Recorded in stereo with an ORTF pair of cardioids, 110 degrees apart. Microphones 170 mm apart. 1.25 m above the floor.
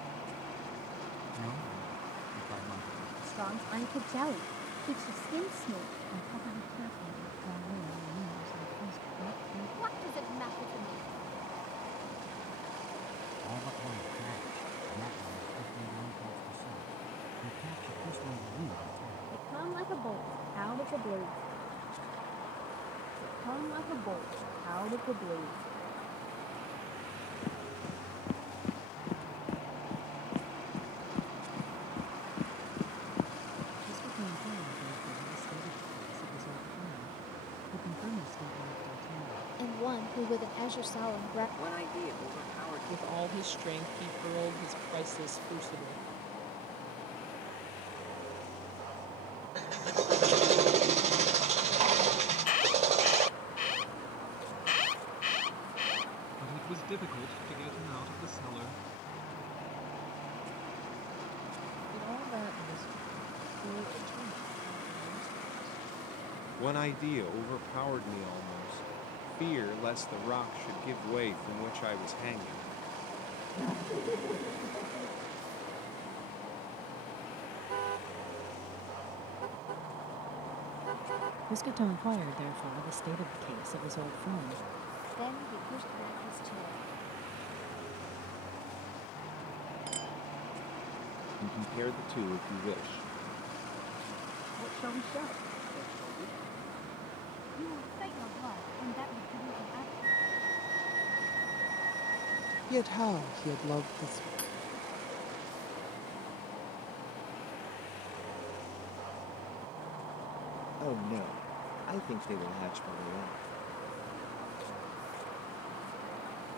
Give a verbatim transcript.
No, replied Monkey. Strong's eye could jelly. Keeps your skin smooth. And cover it carefully with dry wool and leaves and first black fruit. What does it matter to me? All but one crashed, and that one was quickly run towards the sun. He captured this one's wing attack. It come like a bolt out of the blue. It come like a bolt out of the blue. Who with an azure soul and breath. One idea overpowered. With all his strength, he hurled his priceless crucible. But it was difficult to get him out of the cellar. In all that was one idea overpowered me almost. Fear lest the rock should give way from which I was hanging. Biscuito inquired, therefore, the state of the case of his old friend. Then he pushed back his chair. You can compare the two if you wish. What shall we shout? You will fight your blood, and that will produce an action. Yet how he had loved this one. Oh no, I think they will hatch by their own.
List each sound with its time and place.
1.4 s a man speaking: 15° right; by 3.1 s 5° right
3.2 s a woman speaking: 20° right
6.1 s a woman speaking: 20° right
9.8 s a woman speaking: 10° left
13.4 s a man speaking: 15° right
19.3 s a woman speaking: 15° right
23.2 s a woman speaking: 20° right
27.4 s footsteps: 40° left
33.9 s a woman speaking: 20° right
39.6 s a woman speaking: 25° left
41.6 s a man speaking: 10° left
42.9 s a woman speaking: 40° right
49.5 s a drill: 40° right
52.3 s an alarm: 55° left
56.4 s a man speaking: 5° right
61.9 s a woman speaking: 25° right
66.6 s a man speaking: 50° left
73.5 s laughter: 10° left
77.7 s a car horn: 65° right
81.5 s a woman speaking: 40° right
85.2 s a woman speaking: 25° left
89.9 s a clink: 55° right
91.4 s a man speaking: 30° left
94.6 s a man speaking: 5° left
97.6 s a woman speaking: 5° left
100.0 s a flute: 25° right
102.7 s a woman speaking: 25° left
104.4 s a dropped coin: 10° left
110.8 s a man speaking: 45° left